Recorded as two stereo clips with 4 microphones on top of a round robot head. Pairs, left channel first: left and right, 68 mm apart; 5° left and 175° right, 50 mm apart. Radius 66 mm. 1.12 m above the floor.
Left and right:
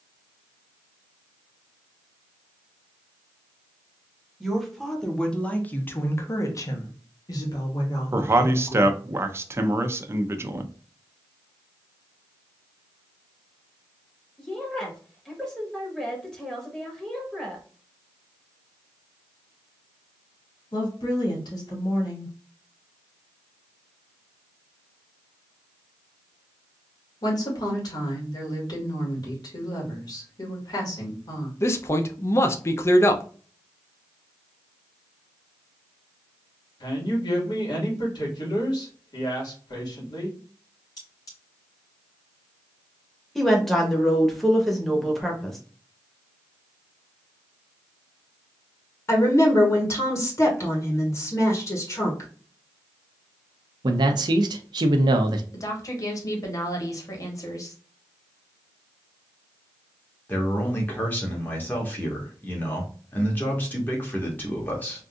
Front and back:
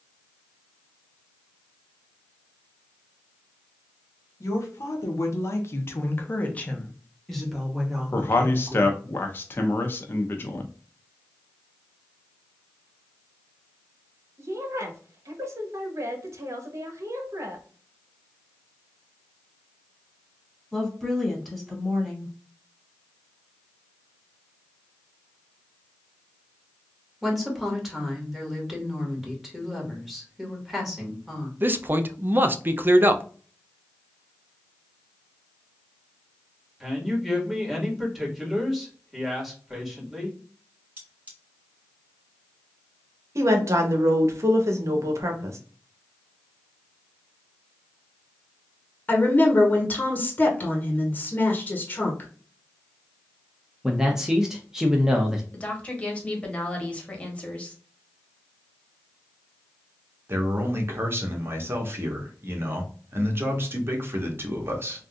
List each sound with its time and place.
4.4 s a woman speaking: straight ahead, 1.5 m; by 9.0 s 115° left, 1.8 m
8.1 s a man speaking: 40° right, 0.7 m
14.4 s a woman speaking: 170° left, 1.1 m
20.7 s a woman speaking: 100° left, 2.5 m
27.2 s a woman speaking: 100° left, 2.0 m
31.6 s a man speaking: 140° left, 0.5 m
36.8 s a man speaking: 100° left, 1.9 m
41.0 s cutlery clinking: 130° left, 2 m
43.4 s a woman speaking: 175° left, 1.0 m
49.1 s a woman speaking: 55° left, 1.3 m
53.8 s a man speaking: 95° right, 0.6 m
55.5 s a woman speaking: 65° left, 1.4 m
60.3 s a man speaking: 150° left, 1.3 m